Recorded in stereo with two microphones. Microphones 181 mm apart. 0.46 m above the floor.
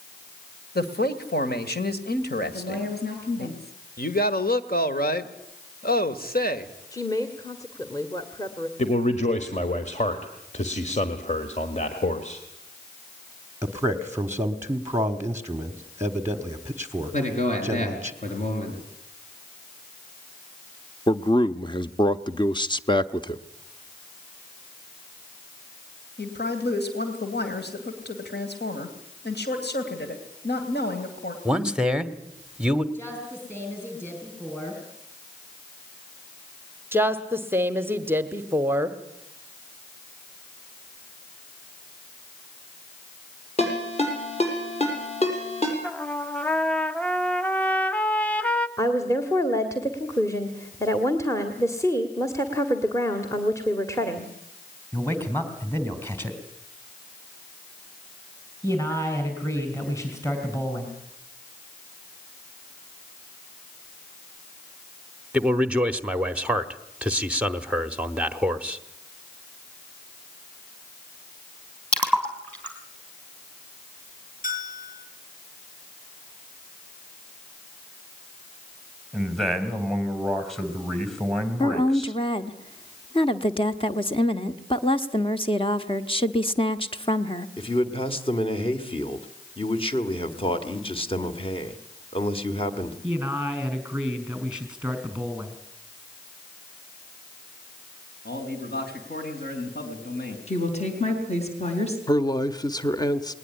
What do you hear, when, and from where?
0.8 s a man speaking: 60° left (ahead or behind), 2 m
2.5 s a woman speaking: 65° left (ahead or behind), 6.5 m
4.0 s a man speaking: 55° left (ahead or behind), 1.5 m
6.9 s a woman speaking: 20° left (ahead or behind), 1.7 m
8.8 s a man speaking: 40° left (ahead or behind), 1.6 m
13.6 s a man speaking: 15° right (ahead or behind), 1.5 m
17.1 s a man speaking: 40° left (ahead or behind), 5.5 m
21.1 s a man speaking: 25° left (ahead or behind), 0.7 m
26.2 s a woman speaking: 65° left (ahead or behind), 3 m
31.4 s a man speaking: 5° right (ahead or behind), 1.3 m
32.9 s a woman speaking: 10° left (ahead or behind), 9.5 m
36.9 s a woman speaking: 10° right (ahead or behind), 1.1 m
43.6 s a ringtone: 35° left (ahead or behind), 8 m
45.8 s a trumpet: 10° left (ahead or behind), 0.8 m
48.8 s a woman speaking: 15° left (ahead or behind), 1.9 m
54.9 s a man speaking: 10° left (ahead or behind), 4 m
58.6 s a man speaking: 15° left (ahead or behind), 4.5 m
65.3 s a man speaking: 5° right (ahead or behind), 1.0 m
71.9 s a splash: 5° left (ahead or behind), 3 m
74.4 s a bell: 50° left (ahead or behind), 3.5 m
79.1 s a man speaking: centre (ahead or behind), 3.5 m
81.6 s a woman speaking: 30° left (ahead or behind), 1.1 m
87.6 s a man speaking: 30° left (ahead or behind), 1.9 m
93.0 s a man speaking: 5° right (ahead or behind), 4 m
98.2 s a man speaking: 60° left (ahead or behind), 5.5 m
100.5 s a woman speaking: 35° left (ahead or behind), 5.5 m
102.1 s a woman speaking: 20° left (ahead or behind), 1.1 m